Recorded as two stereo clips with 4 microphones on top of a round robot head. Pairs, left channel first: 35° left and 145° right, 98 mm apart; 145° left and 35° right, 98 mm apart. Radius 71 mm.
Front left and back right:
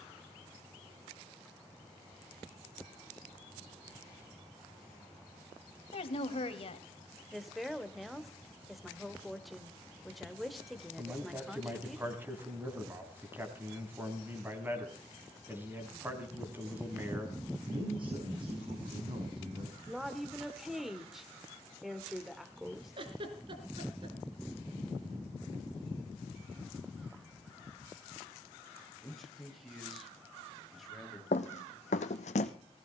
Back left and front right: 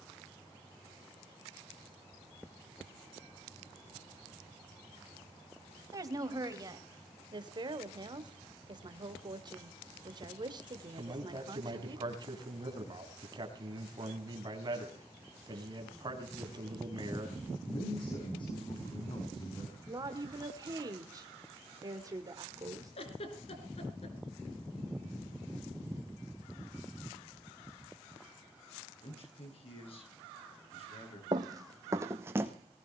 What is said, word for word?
There's no hurry yet. The sparrow with tails is my whole fortune, which I wish to give as my contribution. My departure from Rivermouth, the captain informed me by letter that he had parted with the little mare. Not even a page, answered the echoes. Don't you think he is rather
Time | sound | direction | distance
5.9 | a woman speaking | 20° left | 2 m
7.3 | a woman speaking | 60° right | 1.5 m
11.0 | a man speaking | 80° right | 3 m
17.7 | a man speaking | straight behind | 4.5 m
19.9 | a woman speaking | 60° right | 1.5 m
23.0 | a giggle | 175° left | 3.5 m
29.0 | a man speaking | 120° left | 7 m
31.3 | running footsteps | 15° left | 1.2 m